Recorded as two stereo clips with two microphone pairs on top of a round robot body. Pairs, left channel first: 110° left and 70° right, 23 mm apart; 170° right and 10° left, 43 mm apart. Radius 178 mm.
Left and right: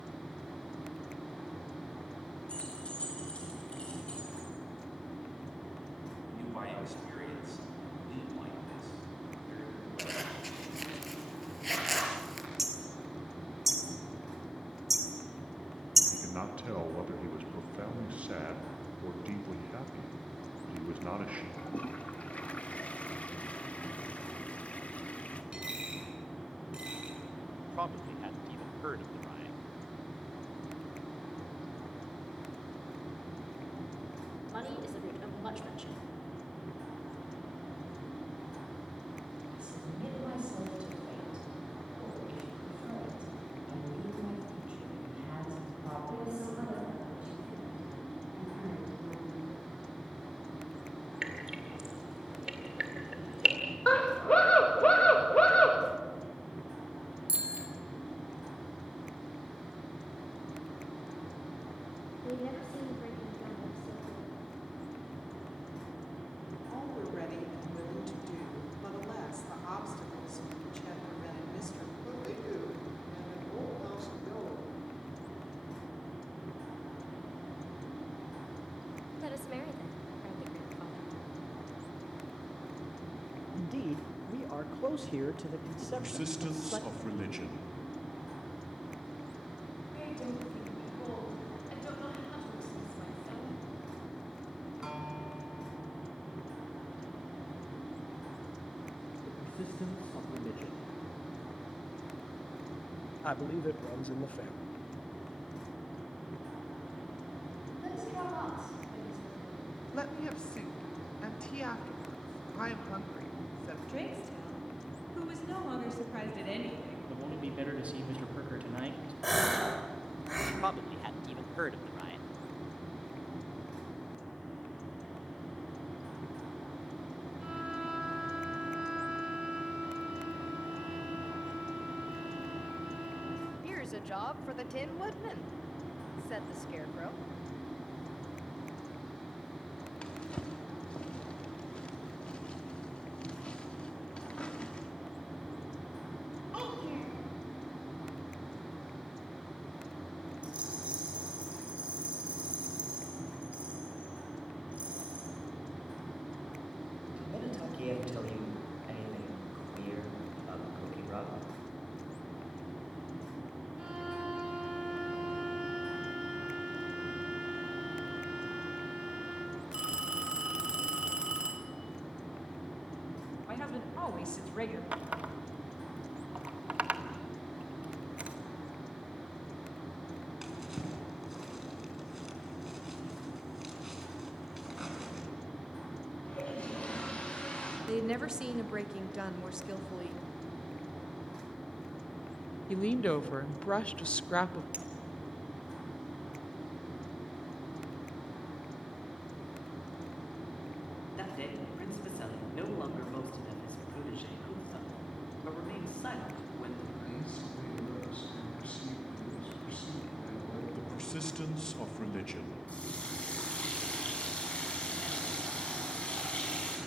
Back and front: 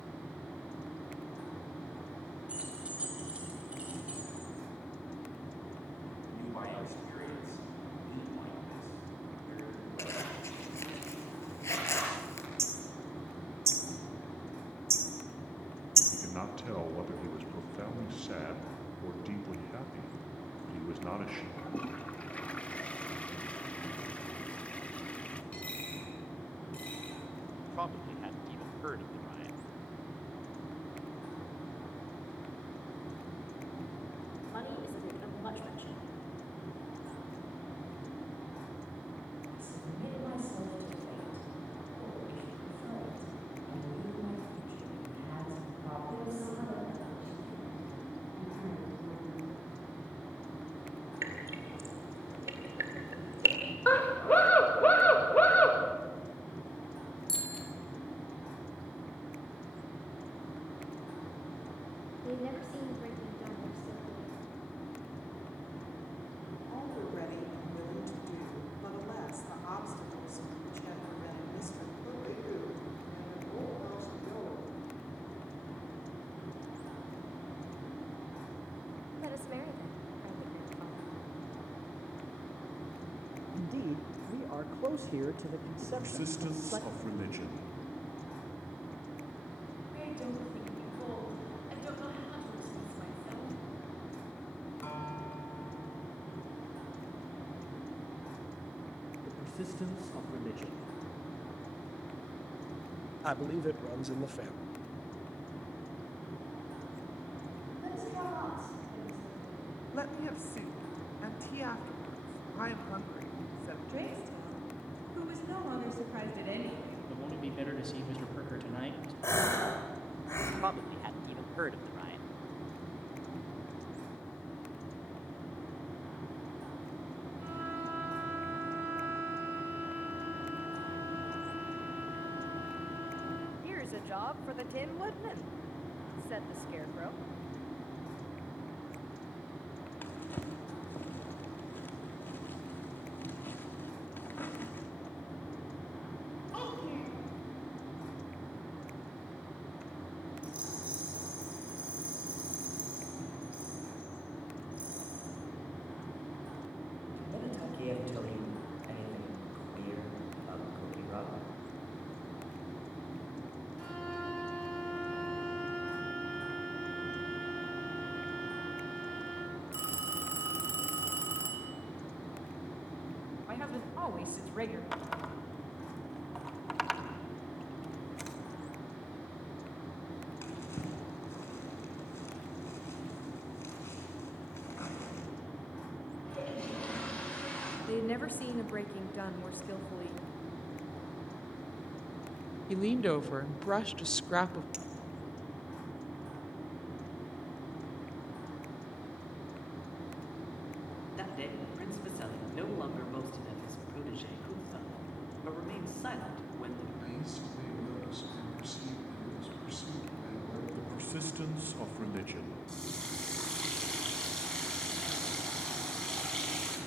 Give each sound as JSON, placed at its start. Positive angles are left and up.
{"t": 2.5, "sound": "keys jangling", "azimuth_deg": 70, "distance_m": 5.0}
{"t": 6.3, "sound": "a man speaking", "azimuth_deg": -155, "distance_m": 8.0}
{"t": 10.0, "sound": "a zipper", "azimuth_deg": -165, "distance_m": 5.0}
{"t": 12.6, "sound": "hammering", "azimuth_deg": 15, "distance_m": 0.7}
{"t": 16.1, "sound": "a man speaking", "azimuth_deg": -70, "distance_m": 1.7}
{"t": 21.6, "sound": "a toilet flushing", "azimuth_deg": 125, "distance_m": 1.1}
{"t": 25.5, "sound": "a dropped coin", "azimuth_deg": -110, "distance_m": 7.0}
{"t": 27.6, "sound": "a man speaking", "azimuth_deg": -65, "distance_m": 0.8}
{"t": 34.5, "sound": "a woman speaking", "azimuth_deg": -130, "distance_m": 4.5}
{"t": 39.5, "sound": "a woman speaking", "azimuth_deg": -30, "distance_m": 8.5}
{"t": 46.1, "sound": "a woman speaking", "azimuth_deg": -45, "distance_m": 7.0}
{"t": 51.2, "sound": "dripping", "azimuth_deg": -10, "distance_m": 2.0}
{"t": 53.9, "sound": "a scream", "azimuth_deg": 140, "distance_m": 2.5}
{"t": 57.3, "sound": "a bicycle bell", "azimuth_deg": -95, "distance_m": 4.0}
{"t": 62.2, "sound": "a woman speaking", "azimuth_deg": 75, "distance_m": 2.5}
{"t": 66.7, "sound": "a woman speaking", "azimuth_deg": 175, "distance_m": 4.5}
{"t": 72.0, "sound": "a man speaking", "azimuth_deg": -160, "distance_m": 4.0}
{"t": 79.2, "sound": "a woman speaking", "azimuth_deg": 15, "distance_m": 1.4}
{"t": 83.6, "sound": "a man speaking", "azimuth_deg": 10, "distance_m": 0.7}
{"t": 85.8, "sound": "a man speaking", "azimuth_deg": 0, "distance_m": 2.0}
{"t": 89.9, "sound": "a woman speaking", "azimuth_deg": 65, "distance_m": 8.0}
{"t": 94.8, "sound": "a guitar", "azimuth_deg": -135, "distance_m": 4.0}
{"t": 99.2, "sound": "a man speaking", "azimuth_deg": 95, "distance_m": 1.5}
{"t": 103.2, "sound": "a man speaking", "azimuth_deg": 90, "distance_m": 0.5}
{"t": 107.8, "sound": "a woman speaking", "azimuth_deg": -10, "distance_m": 9.0}
{"t": 109.9, "sound": "a woman speaking", "azimuth_deg": 155, "distance_m": 1.9}
{"t": 113.9, "sound": "a woman speaking", "azimuth_deg": 20, "distance_m": 3.0}
{"t": 117.1, "sound": "a man speaking", "azimuth_deg": -95, "distance_m": 2.5}
{"t": 119.2, "sound": "a gasp", "azimuth_deg": -155, "distance_m": 3.0}
{"t": 120.6, "sound": "a man speaking", "azimuth_deg": 10, "distance_m": 0.8}
{"t": 127.4, "sound": "a violin", "azimuth_deg": -30, "distance_m": 4.5}
{"t": 133.6, "sound": "a woman speaking", "azimuth_deg": 40, "distance_m": 1.0}
{"t": 140.0, "sound": "a drawer", "azimuth_deg": 145, "distance_m": 0.9}
{"t": 146.5, "sound": "a child speaking", "azimuth_deg": -110, "distance_m": 2.5}
{"t": 150.4, "sound": "a rattle", "azimuth_deg": -50, "distance_m": 4.5}
{"t": 157.2, "sound": "a man speaking", "azimuth_deg": -35, "distance_m": 5.0}
{"t": 163.8, "sound": "a violin", "azimuth_deg": -100, "distance_m": 8.5}
{"t": 169.7, "sound": "a phone ringing", "azimuth_deg": -15, "distance_m": 1.4}
{"t": 173.5, "sound": "a woman speaking", "azimuth_deg": 60, "distance_m": 2.5}
{"t": 174.9, "sound": "a running tap", "azimuth_deg": -85, "distance_m": 0.9}
{"t": 180.4, "sound": "a drawer", "azimuth_deg": -150, "distance_m": 4.5}
{"t": 186.2, "sound": "a toilet flushing", "azimuth_deg": 125, "distance_m": 6.5}
{"t": 187.9, "sound": "a woman speaking", "azimuth_deg": -130, "distance_m": 1.8}
{"t": 192.7, "sound": "a woman speaking", "azimuth_deg": 120, "distance_m": 0.9}
{"t": 194.7, "sound": "a clink", "azimuth_deg": -65, "distance_m": 1.1}
{"t": 201.2, "sound": "a man speaking", "azimuth_deg": 125, "distance_m": 4.0}
{"t": 207.0, "sound": "a man speaking", "azimuth_deg": 90, "distance_m": 9.5}
{"t": 210.8, "sound": "a man speaking", "azimuth_deg": 50, "distance_m": 1.9}
{"t": 212.7, "sound": "a running tap", "azimuth_deg": 115, "distance_m": 7.0}